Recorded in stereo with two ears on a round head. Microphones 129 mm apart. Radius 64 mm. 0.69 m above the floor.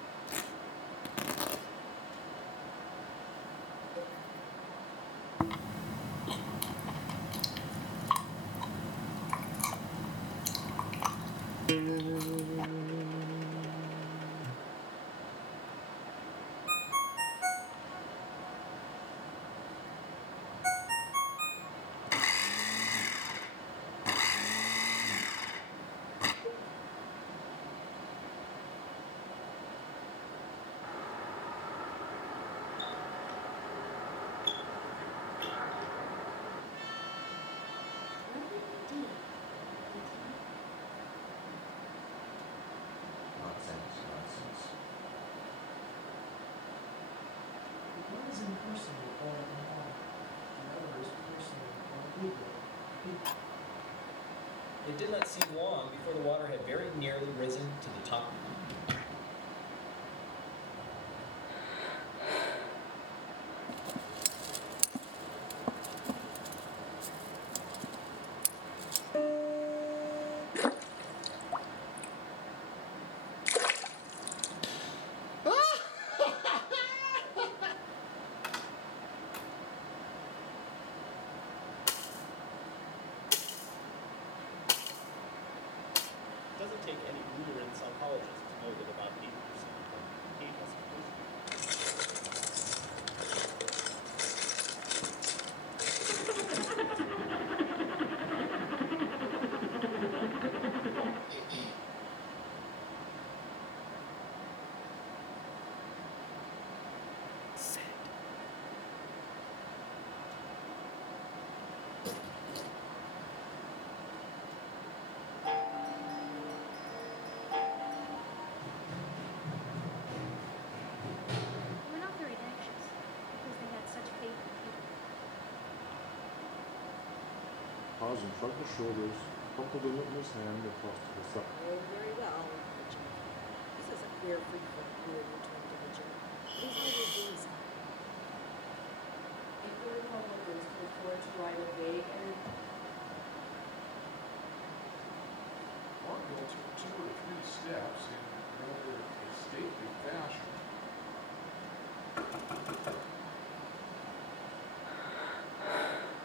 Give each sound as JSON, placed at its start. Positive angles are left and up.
{"t": 0.3, "sound": "tearing paper", "side_deg": 15, "distance_m": 1.6}
{"t": 4.0, "sound": "a cowbell", "side_deg": -60, "distance_m": 6.0}
{"t": 5.4, "sound": "chewing", "side_deg": 0, "distance_m": 0.9}
{"t": 11.7, "sound": "a guitar", "side_deg": -55, "distance_m": 0.6}
{"t": 16.7, "sound": "a ringtone", "side_deg": -20, "distance_m": 0.5}
{"t": 22.1, "sound": "a blender", "side_deg": 15, "distance_m": 1.2}
{"t": 26.4, "sound": "a cowbell", "side_deg": 60, "distance_m": 4.0}
{"t": 30.8, "sound": "a doorbell", "side_deg": -15, "distance_m": 3.5}
{"t": 36.7, "sound": "a trumpet", "side_deg": -80, "distance_m": 6.5}
{"t": 38.3, "sound": "a woman speaking", "side_deg": -55, "distance_m": 8.0}
{"t": 43.4, "sound": "a man speaking", "side_deg": 20, "distance_m": 3.5}
{"t": 48.0, "sound": "a woman speaking", "side_deg": -80, "distance_m": 5.5}
{"t": 53.2, "sound": "cutlery clinking", "side_deg": 65, "distance_m": 0.5}
{"t": 54.9, "sound": "a man speaking", "side_deg": 50, "distance_m": 3.5}
{"t": 58.3, "sound": "a drawer", "side_deg": -40, "distance_m": 2.5}
{"t": 61.5, "sound": "breathing", "side_deg": 45, "distance_m": 6.0}
{"t": 63.7, "sound": "scissors", "side_deg": -40, "distance_m": 0.6}
{"t": 69.1, "sound": "a piano", "side_deg": 20, "distance_m": 2.0}
{"t": 70.5, "sound": "a splash", "side_deg": 15, "distance_m": 1.0}
{"t": 74.6, "sound": "laughter", "side_deg": 40, "distance_m": 1.2}
{"t": 78.4, "sound": "a cupboard door", "side_deg": 0, "distance_m": 3.5}
{"t": 81.9, "sound": "a pop", "side_deg": 20, "distance_m": 1.5}
{"t": 86.6, "sound": "a man speaking", "side_deg": -55, "distance_m": 2.5}
{"t": 91.5, "sound": "keys jangling", "side_deg": 85, "distance_m": 1.4}
{"t": 96.0, "sound": "a zipper", "side_deg": 5, "distance_m": 3.5}
{"t": 101.3, "sound": "a cough", "side_deg": -35, "distance_m": 7.5}
{"t": 107.6, "sound": "whispering", "side_deg": 45, "distance_m": 1.1}
{"t": 112.0, "sound": "a squeak", "side_deg": -35, "distance_m": 8.0}
{"t": 115.5, "sound": "a chime", "side_deg": -35, "distance_m": 2.5}
{"t": 118.6, "sound": "running footsteps", "side_deg": -55, "distance_m": 9.5}
{"t": 121.8, "sound": "a woman speaking", "side_deg": -10, "distance_m": 1.8}
{"t": 128.0, "sound": "a man speaking", "side_deg": 30, "distance_m": 1.4}
{"t": 131.5, "sound": "a woman speaking", "side_deg": 45, "distance_m": 1.8}
{"t": 136.5, "sound": "a hiss", "side_deg": -10, "distance_m": 6.0}
{"t": 139.6, "sound": "a woman speaking", "side_deg": 20, "distance_m": 6.0}
{"t": 142.4, "sound": "knocking", "side_deg": -5, "distance_m": 1.6}
{"t": 146.0, "sound": "a man speaking", "side_deg": 15, "distance_m": 6.0}
{"t": 152.2, "sound": "knocking", "side_deg": 15, "distance_m": 3.5}
{"t": 154.8, "sound": "breathing", "side_deg": 15, "distance_m": 6.5}